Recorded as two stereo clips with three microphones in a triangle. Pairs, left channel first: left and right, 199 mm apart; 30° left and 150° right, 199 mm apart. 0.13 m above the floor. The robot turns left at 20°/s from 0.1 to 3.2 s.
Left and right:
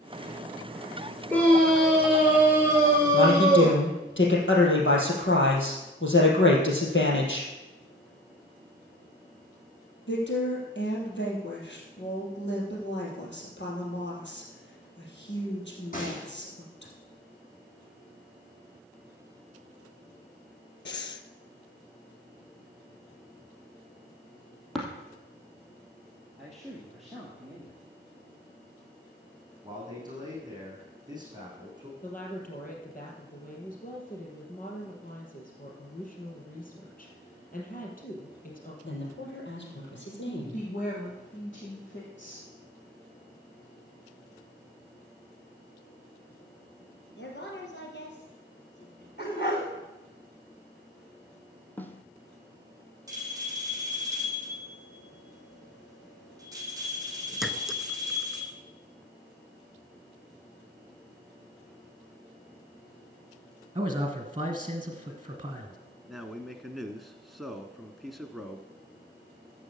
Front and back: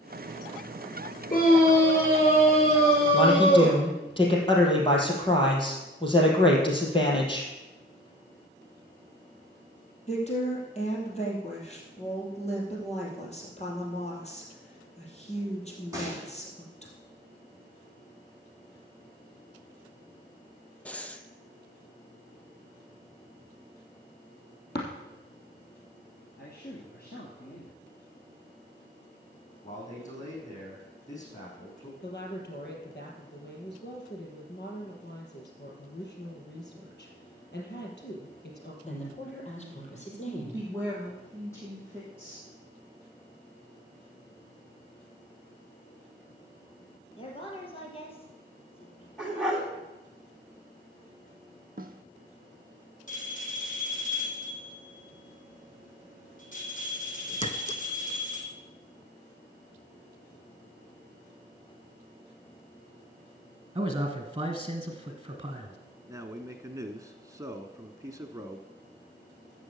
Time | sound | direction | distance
1.3 | a scream | 10° left | 2 m
3.1 | a man speaking | 95° left | 3.5 m
10.1 | a woman speaking | 85° left | 3.5 m
15.9 | a gunshot | 135° left | 4 m
20.9 | breathing | 115° left | 0.7 m
24.8 | tapping | straight ahead | 3.5 m
26.4 | a man speaking | straight ahead | 2.5 m
29.6 | a man speaking | 20° right | 6.5 m
32.0 | a woman speaking | 50° left | 3.5 m
38.8 | a woman speaking | 80° left | 4 m
40.5 | a woman speaking | 105° left | 4.5 m
47.2 | a woman speaking | 90° left | 3 m
49.2 | a dog barking | 120° left | 6.5 m
51.8 | a snare drum | 170° left | 0.9 m
53.1 | a bell | 20° right | 2.5 m
57.4 | a clink | straight ahead | 0.7 m
63.8 | a man speaking | 115° right | 1.5 m
66.0 | a man speaking | straight behind | 1.0 m